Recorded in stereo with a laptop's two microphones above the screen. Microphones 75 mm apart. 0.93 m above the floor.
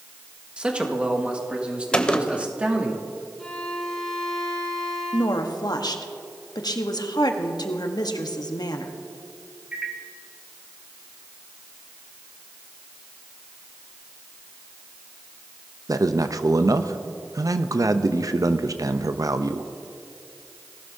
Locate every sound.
0.6 s a man speaking: 15° right (ahead or behind), 1.3 m; by 2.9 s 20° right (ahead or behind), 2.5 m
1.9 s a gunshot: 15° left (ahead or behind), 0.7 m
3.4 s a violin: 5° left (ahead or behind), 3 m
5.1 s a woman speaking: 70° left (ahead or behind), 1.1 m
9.7 s a microwave: 15° right (ahead or behind), 1.5 m
15.9 s a man speaking: 55° right (ahead or behind), 0.5 m